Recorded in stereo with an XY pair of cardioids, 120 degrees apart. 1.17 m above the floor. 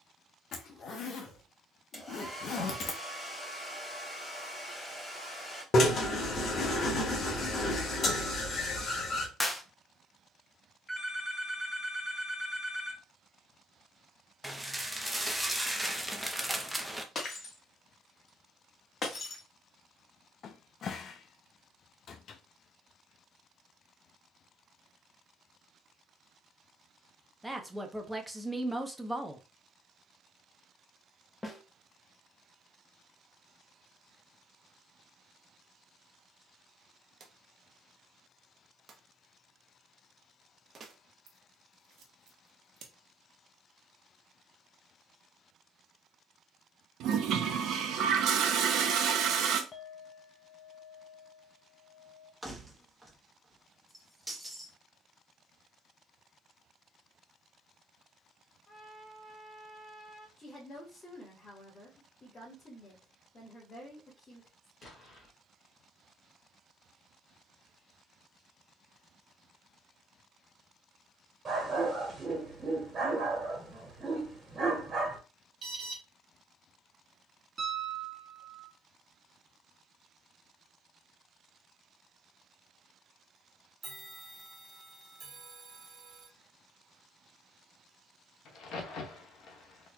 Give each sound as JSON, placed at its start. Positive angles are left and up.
{"t": 0.5, "sound": "a zipper", "azimuth_deg": 55, "distance_m": 1.0}
{"t": 1.9, "sound": "a hair dryer", "azimuth_deg": 20, "distance_m": 2.5}
{"t": 5.7, "sound": "a drill", "azimuth_deg": 45, "distance_m": 1.1}
{"t": 9.4, "sound": "a clap", "azimuth_deg": 15, "distance_m": 0.6}
{"t": 10.9, "sound": "a phone ringing", "azimuth_deg": -10, "distance_m": 1.9}
{"t": 14.4, "sound": "dishes clattering", "azimuth_deg": 0, "distance_m": 0.6}
{"t": 17.1, "sound": "breaking glass", "azimuth_deg": 40, "distance_m": 1.3}
{"t": 20.4, "sound": "a cupboard door", "azimuth_deg": 50, "distance_m": 0.5}
{"t": 27.4, "sound": "a woman speaking", "azimuth_deg": -5, "distance_m": 0.8}
{"t": 31.4, "sound": "a snare drum", "azimuth_deg": 20, "distance_m": 0.7}
{"t": 37.2, "sound": "a drawer", "azimuth_deg": -40, "distance_m": 0.9}
{"t": 41.3, "sound": "scissors", "azimuth_deg": -70, "distance_m": 1.1}
{"t": 47.0, "sound": "a toilet flushing", "azimuth_deg": -70, "distance_m": 0.7}
{"t": 49.7, "sound": "a clink", "azimuth_deg": 40, "distance_m": 0.6}
{"t": 52.4, "sound": "keys jangling", "azimuth_deg": -5, "distance_m": 0.9}
{"t": 58.7, "sound": "a trumpet", "azimuth_deg": 25, "distance_m": 1.4}
{"t": 60.4, "sound": "a woman speaking", "azimuth_deg": 30, "distance_m": 1.5}
{"t": 64.8, "sound": "an explosion", "azimuth_deg": 30, "distance_m": 1.7}
{"t": 71.5, "sound": "a dog barking", "azimuth_deg": -25, "distance_m": 1.8}
{"t": 75.6, "sound": "an alarm", "azimuth_deg": -45, "distance_m": 1.3}
{"t": 77.6, "sound": "a piano", "azimuth_deg": -25, "distance_m": 1.3}
{"t": 83.8, "sound": "a bell", "azimuth_deg": -35, "distance_m": 1.5}
{"t": 88.5, "sound": "a crack", "azimuth_deg": 65, "distance_m": 0.9}